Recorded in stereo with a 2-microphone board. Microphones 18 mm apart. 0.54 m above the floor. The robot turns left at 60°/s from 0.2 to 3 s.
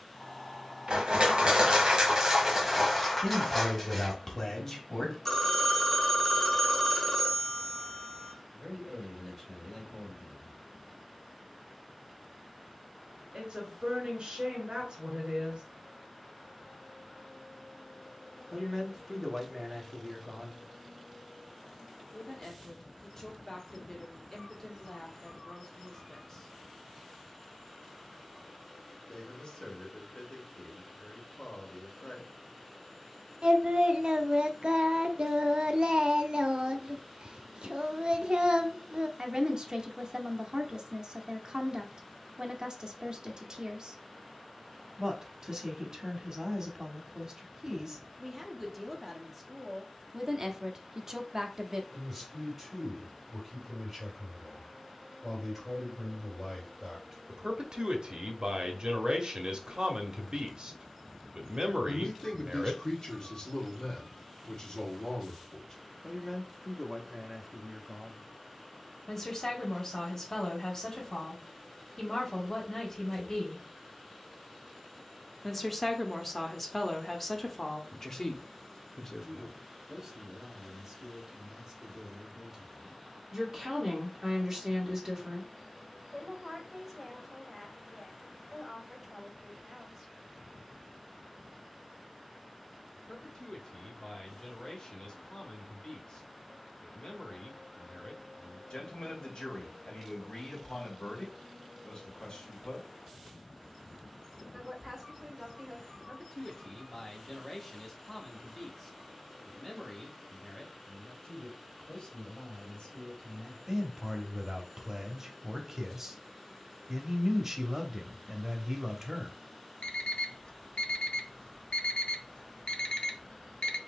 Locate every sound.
0.9 s crushing: 55° right, 1.1 m; by 4.2 s 175° left, 1.1 m
3.2 s a man speaking: 25° left (ahead or behind), 1.5 m
5.2 s a phone ringing: 25° left (ahead or behind), 0.7 m
8.5 s a man speaking: centre (ahead or behind), 2.5 m
13.3 s a woman speaking: 60° right (ahead or behind), 2.0 m
18.5 s a man speaking: 5° right (ahead or behind), 1.4 m
22.1 s a woman speaking: 35° left (ahead or behind), 1.4 m
29.1 s a man speaking: 60° left (ahead or behind), 1.7 m
33.4 s singing: 70° right (ahead or behind), 0.5 m
39.2 s a woman speaking: 40° right (ahead or behind), 0.8 m
45.0 s a woman speaking: 30° right (ahead or behind), 0.9 m
48.2 s a woman speaking: centre (ahead or behind), 1.1 m
50.1 s a woman speaking: 25° right (ahead or behind), 0.7 m
51.9 s a man speaking: 10° right (ahead or behind), 2.5 m
57.3 s a man speaking: 50° right (ahead or behind), 0.9 m
61.9 s a man speaking: 40° left (ahead or behind), 1.3 m
66.0 s a man speaking: 10° right (ahead or behind), 0.6 m
69.1 s a woman speaking: 25° left (ahead or behind), 1.2 m
75.4 s a woman speaking: 15° left (ahead or behind), 0.8 m
77.9 s a man speaking: 35° left (ahead or behind), 0.8 m
79.2 s a man speaking: 25° right (ahead or behind), 1.7 m
83.3 s a woman speaking: 20° right (ahead or behind), 1.5 m
86.1 s a woman speaking: 15° right (ahead or behind), 2.5 m
92.9 s a man speaking: 35° left (ahead or behind), 1.4 m
98.7 s a man speaking: 55° left (ahead or behind), 2.0 m
104.5 s a woman speaking: 15° right (ahead or behind), 2 m
105.9 s a man speaking: 15° left (ahead or behind), 1.4 m
111.2 s a man speaking: 55° left (ahead or behind), 2.5 m
113.7 s a man speaking: 20° right (ahead or behind), 0.8 m
119.8 s an alarm clock: 70° left (ahead or behind), 0.7 m